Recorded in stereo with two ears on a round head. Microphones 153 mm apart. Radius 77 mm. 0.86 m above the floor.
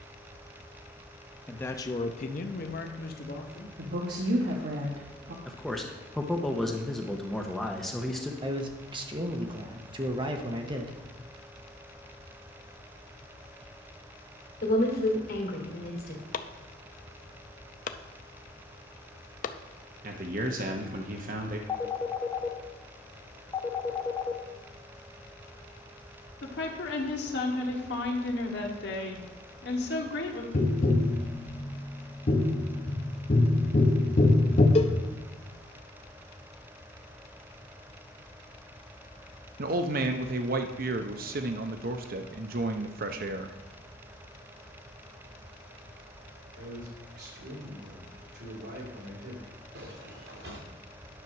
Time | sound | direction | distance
1.5 | a man speaking | 5° left (ahead or behind) | 0.8 m
3.8 | a woman speaking | 70° right (ahead or behind) | 1.0 m
5.5 | a man speaking | centre (ahead or behind) | 0.8 m
8.4 | a man speaking | 30° right (ahead or behind) | 0.8 m
14.6 | a woman speaking | 60° left (ahead or behind) | 2.5 m
16.3 | chopping | 50° left (ahead or behind) | 0.5 m
20.0 | a man speaking | 50° right (ahead or behind) | 0.9 m
21.7 | a phone ringing | 20° left (ahead or behind) | 0.9 m
26.4 | a woman speaking | 75° left (ahead or behind) | 1.6 m
30.5 | tapping | 40° left (ahead or behind) | 1.1 m
34.8 | a cowbell | 35° left (ahead or behind) | 0.6 m
39.6 | a man speaking | 55° right (ahead or behind) | 0.6 m
46.6 | a man speaking | 70° right (ahead or behind) | 3 m
49.8 | footsteps | 75° right (ahead or behind) | 3.5 m